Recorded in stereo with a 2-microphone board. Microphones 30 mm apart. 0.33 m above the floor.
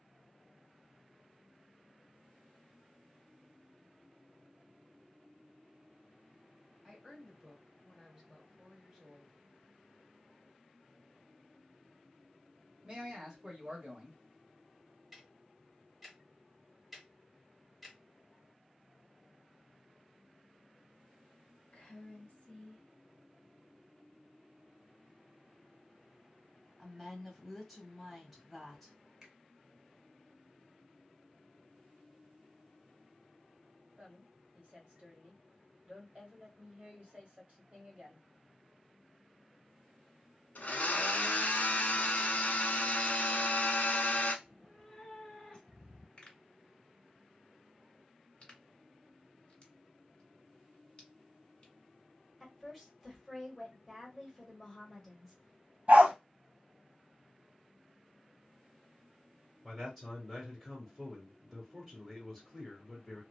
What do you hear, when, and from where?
6.8 s a woman speaking: 10° right (ahead or behind), 1.4 m
12.8 s a man speaking: 20° right (ahead or behind), 0.9 m
15.1 s ticking: centre (ahead or behind), 1.2 m
21.7 s a woman speaking: 45° left (ahead or behind), 1.4 m
26.8 s a woman speaking: 5° left (ahead or behind), 1.4 m
29.2 s a finger snap: 25° right (ahead or behind), 0.9 m
34.0 s a woman speaking: 45° right (ahead or behind), 1.3 m
40.5 s a blender: 70° left (ahead or behind), 0.6 m
44.5 s a cat meowing: 20° left (ahead or behind), 1.0 m
46.2 s a pop: 30° left (ahead or behind), 1.8 m
52.4 s a woman speaking: 10° left (ahead or behind), 1.5 m
55.9 s a dog barking: 55° right (ahead or behind), 0.7 m
59.6 s a man speaking: centre (ahead or behind), 1.1 m